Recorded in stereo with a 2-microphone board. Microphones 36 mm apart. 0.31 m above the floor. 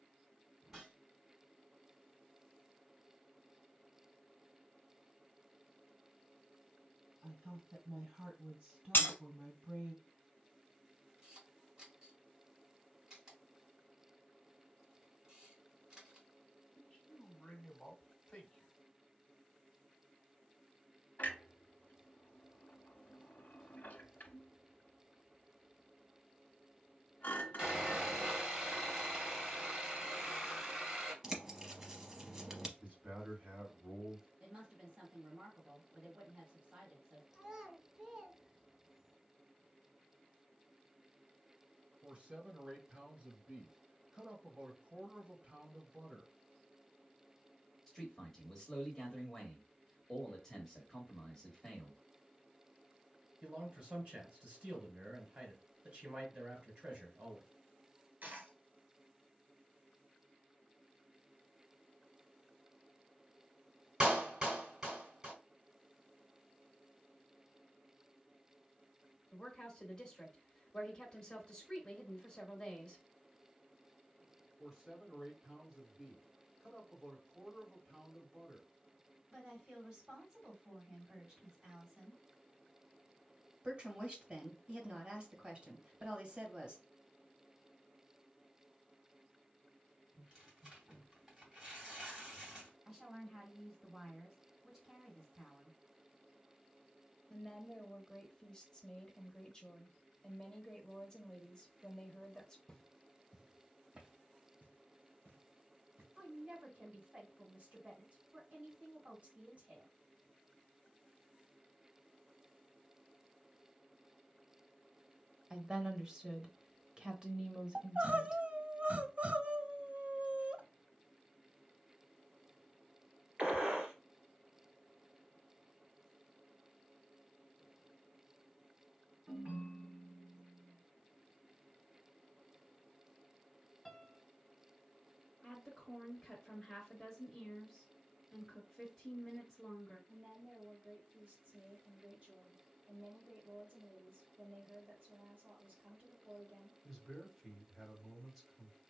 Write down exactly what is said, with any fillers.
I thought that my heart would stop or my brain. Did you ring him up? Thank you. His battered hat rolled. It must have been something remarkable, or they wouldn't have subsided so. For seven or eight pounds of beef, cut up about a quarter of a pound of butter. Street fighting was slowly gathering way. All attempts at compromise had failed. He longed for some chance to steal the mirror and hide it, that she might thereafter treasure it always. The workhouse to the district, where he kept himself discreetly hidden for several days. For seven or eight pounds of beef, cut up about a quarter of a pound of butter. But I feel responsible for him, urged Miss Allison. Bertram wished then he had not asked the question, but all he said was, I shall learn how to use the wires, which carry this power. And then there were great feasts made and great joy, and many great lords and ladies, when they heard that... I never can be thankful, Mister Bennet, for anything about the entail. I then understood Captain Nemo's intent. Add the corn cut from half a dozen ears and cook fifteen minutes longer. And then there were great feasts made and great joy, and many great lords and ladies, when they heard that Sir Lancelot was come to the fore again. His bare feet had a moment's comfort.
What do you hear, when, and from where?
0.6 s a whoosh: 15° right (ahead or behind), 1.8 m
7.2 s a woman speaking: 40° right (ahead or behind), 2.5 m
8.9 s breaking glass: 80° left, 1.3 m
11.2 s a camera shutter: 15° right (ahead or behind), 2.5 m
16.8 s a man speaking: 35° left (ahead or behind), 1.2 m
21.2 s a clunk: 60° left (ahead or behind), 0.9 m
27.6 s sawing: 20° right (ahead or behind), 1.6 m
31.2 s a bird: 15° right (ahead or behind), 0.7 m
32.8 s a man speaking: 35° right (ahead or behind), 2 m
34.4 s a woman speaking: 25° right (ahead or behind), 1.8 m
37.3 s a child speaking: 10° right (ahead or behind), 0.7 m
42.0 s a man speaking: 30° right (ahead or behind), 1.0 m
47.9 s a man speaking: 15° left (ahead or behind), 1.0 m
53.4 s a man speaking: 30° right (ahead or behind), 2.5 m
58.2 s a dropped coin: 60° right (ahead or behind), 1.2 m
64.0 s a clap: 20° right (ahead or behind), 2.5 m
69.3 s a woman speaking: 25° left (ahead or behind), 1.3 m
74.6 s a man speaking: 5° right (ahead or behind), 1.5 m
79.3 s a woman speaking: 15° right (ahead or behind), 2 m
83.6 s a woman speaking: 30° right (ahead or behind), 1.4 m
90.1 s tearing paper: 15° right (ahead or behind), 2.5 m
92.8 s a woman speaking: 15° right (ahead or behind), 2 m
97.3 s a woman speaking: 25° left (ahead or behind), 1.0 m
102.7 s footsteps: 20° left (ahead or behind), 0.6 m; by 106.0 s 60° right (ahead or behind), 1.8 m
106.2 s a woman speaking: 35° right (ahead or behind), 1.7 m
115.5 s a woman speaking: 25° right (ahead or behind), 0.9 m
117.8 s crying: 45° right (ahead or behind), 0.6 m
123.4 s a gunshot: 35° right (ahead or behind), 1.9 m
129.3 s a ringtone: 25° right (ahead or behind), 2 m
133.8 s a piano: 5° left (ahead or behind), 0.5 m
135.4 s a woman speaking: 5° left (ahead or behind), 1.0 m
140.1 s a woman speaking: 45° right (ahead or behind), 1.9 m
146.8 s a man speaking: centre (ahead or behind), 1.3 m